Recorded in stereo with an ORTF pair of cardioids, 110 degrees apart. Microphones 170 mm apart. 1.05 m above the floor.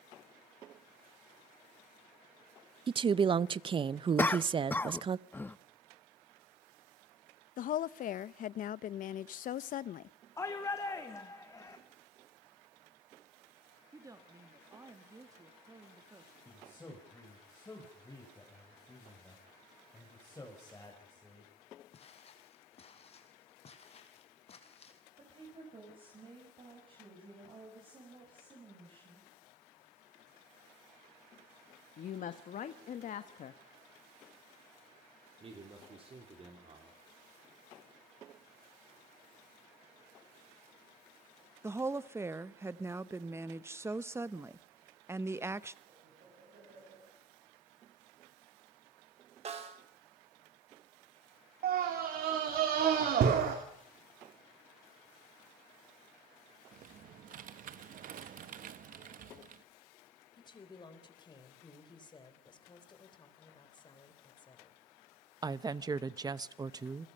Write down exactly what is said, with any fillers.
He too belonged to Cain, who, he said, was con- The whole affair had now been managed so suddenly. Are you ready? You don't mean that I am guilty of killing the first. It's so grieved, so grieved that I'm refusing them. And it's so sad to see. The paper boats made by children are of a somewhat similar shape. You must write and ask her. Neither must we sing to them, Anna. The whole affair had now been managed so suddenly, and the action... He too belonged to Cain, who, he said, was constantly talking about selling, et cetera. I ventured a jest or two,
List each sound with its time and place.
2.9 s a woman speaking: 30° right, 0.6 m
4.2 s a cough: 10° left, 0.9 m
7.6 s a woman speaking: 55° left, 0.7 m
10.4 s a shout: 15° left, 1.8 m
13.9 s a woman speaking: 20° right, 2.5 m
16.4 s a man speaking: 15° left, 4.5 m
21.9 s footsteps: 40° left, 3.5 m
25.2 s a woman speaking: 30° right, 6 m
32.0 s a woman speaking: 50° left, 1.2 m
35.4 s a man speaking: 35° right, 3.5 m
41.6 s a woman speaking: 15° right, 0.9 m
45.9 s laughter: 60° right, 8.5 m
49.5 s a snare drum: 40° right, 2.5 m
51.6 s a scream: 60° right, 2.5 m
56.7 s typing on a keyboard: 55° right, 1.1 m
60.4 s a woman speaking: 25° left, 3.5 m
65.4 s a woman speaking: 25° right, 1.0 m